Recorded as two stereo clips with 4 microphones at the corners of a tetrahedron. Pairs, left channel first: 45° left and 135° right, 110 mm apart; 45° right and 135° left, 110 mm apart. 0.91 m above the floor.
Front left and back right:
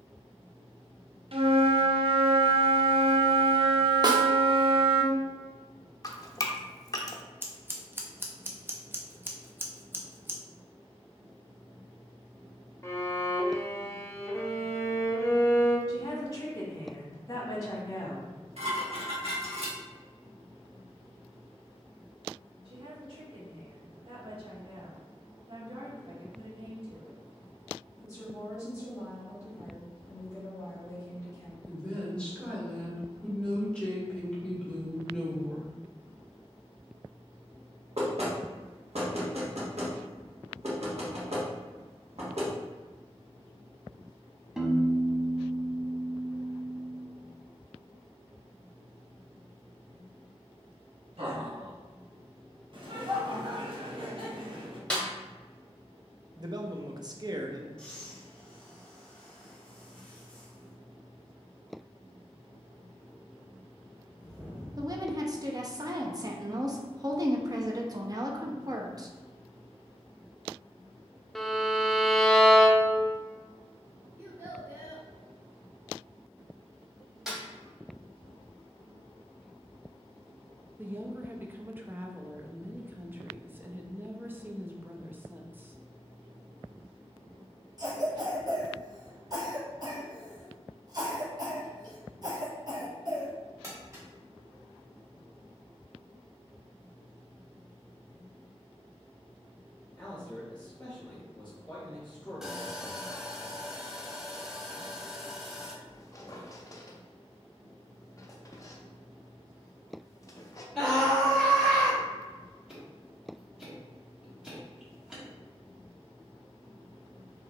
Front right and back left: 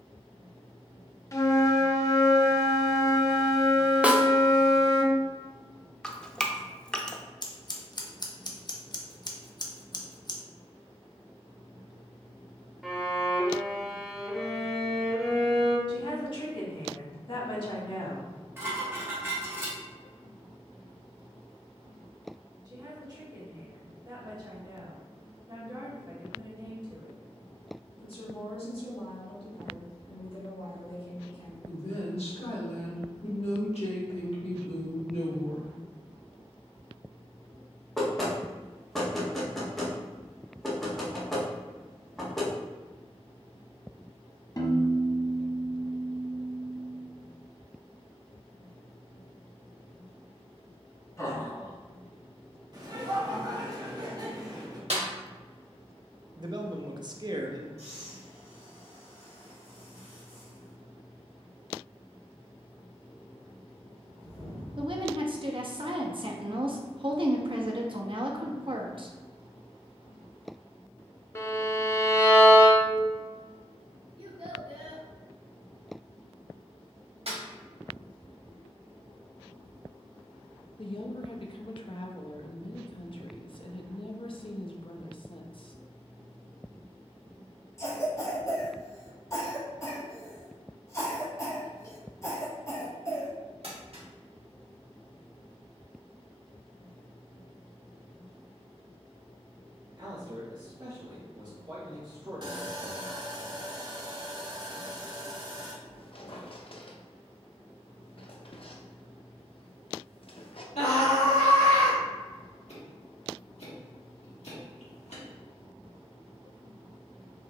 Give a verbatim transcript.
The Melvin looked scared. The women had stood as silent sentinels, holding the president's own eloquent words. You go, girl. The younger had become a traveler in many countries and had never seen his brother since. Alistair, especially, was quite an extraordinary.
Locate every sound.
1.3 s a flute: 105° right, 0.5 m
4.0 s a snare drum: 150° right, 0.5 m
6.0 s dripping: 35° left, 0.6 m
7.4 s scissors: 70° right, 0.6 m
12.8 s a violin: 50° left, 0.8 m
15.9 s a woman speaking: 10° right, 1.4 m
18.6 s dishes clattering: 155° right, 1.3 m
22.6 s a woman speaking: 175° right, 1.9 m
28.0 s a woman speaking: 15° right, 1.6 m
31.7 s a woman speaking: 35° right, 1.6 m
38.0 s knocking: 130° right, 1.4 m
44.6 s a piano: 55° right, 0.9 m
51.2 s laughter: 105° right, 1.5 m
52.7 s laughter: 175° right, 1.3 m
54.9 s a snare drum: 125° left, 1.1 m
56.4 s a man speaking: 175° left, 0.6 m
57.8 s breathing: 35° right, 1.3 m
64.8 s a woman speaking: 170° left, 0.7 m
71.3 s a violin: 35° right, 0.5 m
74.2 s a child speaking: 160° left, 1.8 m
77.3 s a snare drum: 140° left, 1.9 m
80.8 s a woman speaking: 65° right, 0.6 m
87.8 s a cough: 95° right, 1.2 m
93.6 s crumpling: 165° left, 1.5 m
100.0 s a man speaking: 120° left, 1.1 m
102.4 s sawing: 145° left, 0.9 m
105.8 s a squeak: 15° right, 0.6 m
110.8 s a scream: 45° right, 1.8 m
112.7 s ticking: 50° right, 1.7 m